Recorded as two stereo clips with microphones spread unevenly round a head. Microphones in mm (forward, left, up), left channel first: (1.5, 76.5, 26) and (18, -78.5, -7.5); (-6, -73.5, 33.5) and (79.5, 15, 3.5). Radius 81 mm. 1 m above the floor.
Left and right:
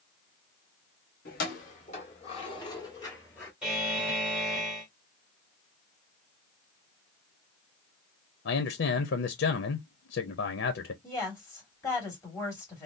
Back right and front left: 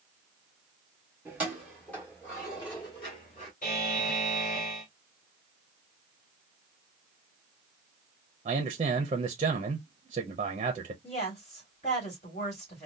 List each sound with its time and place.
1.2 s keys jangling: 125° left, 1.4 m; by 3.5 s 175° left, 2.5 m
3.6 s a buzzer: 170° right, 1.5 m
8.4 s a man speaking: 90° left, 0.7 m
11.0 s a woman speaking: 170° left, 2.5 m